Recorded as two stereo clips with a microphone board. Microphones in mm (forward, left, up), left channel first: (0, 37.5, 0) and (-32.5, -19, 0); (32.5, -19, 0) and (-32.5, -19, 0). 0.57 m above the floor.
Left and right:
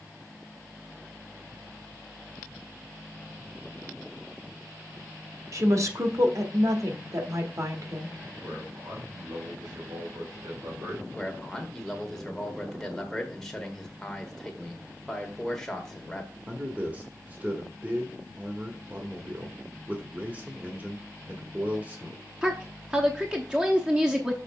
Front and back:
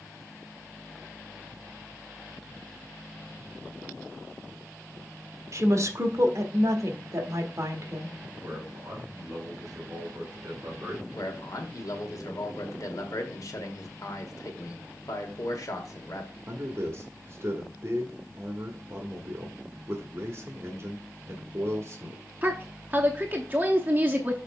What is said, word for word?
She must scruple at nothing that might bind him. Whereupon he leveled his revolver at the dead leopard. Whereupon he leveled his revolver at the dead leopard and, shutting his eyes tightly, fired four shots in rapid. Under this stood a big armored automobile with racing engine and oil smoke. Hark! How the cricket joins the music with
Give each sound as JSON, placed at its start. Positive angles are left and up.
{"t": 5.5, "sound": "a woman speaking", "azimuth_deg": -150, "distance_m": 1.2}
{"t": 8.4, "sound": "a man speaking", "azimuth_deg": -140, "distance_m": 3.5}
{"t": 11.2, "sound": "a man speaking", "azimuth_deg": -20, "distance_m": 1.5}
{"t": 16.5, "sound": "a man speaking", "azimuth_deg": -175, "distance_m": 1.2}
{"t": 22.4, "sound": "a woman speaking", "azimuth_deg": -175, "distance_m": 0.8}